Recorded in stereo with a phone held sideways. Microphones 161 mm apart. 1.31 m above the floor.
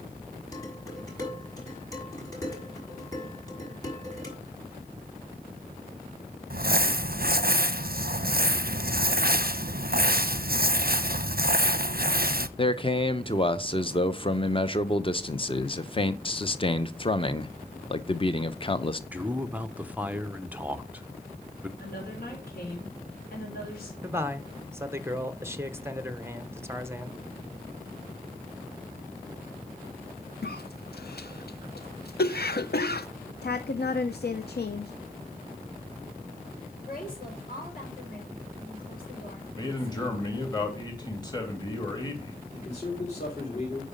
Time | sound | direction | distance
0.5 | dishes clattering | 20° left (ahead or behind) | 6 m
6.5 | crumpling | 65° right (ahead or behind) | 0.6 m
12.6 | a man speaking | 35° left (ahead or behind) | 0.7 m
19.1 | a man speaking | 10° right (ahead or behind) | 0.8 m
21.8 | a woman speaking | 70° left (ahead or behind) | 4 m
24.0 | a man speaking | 15° right (ahead or behind) | 1.0 m
30.4 | a cough | 80° left | 0.8 m
33.4 | a woman speaking | 85° left | 0.6 m
36.9 | a woman speaking | 65° left (ahead or behind) | 5.5 m
39.5 | a man speaking | 25° left (ahead or behind) | 2.5 m
42.5 | a man speaking | 55° left (ahead or behind) | 4.5 m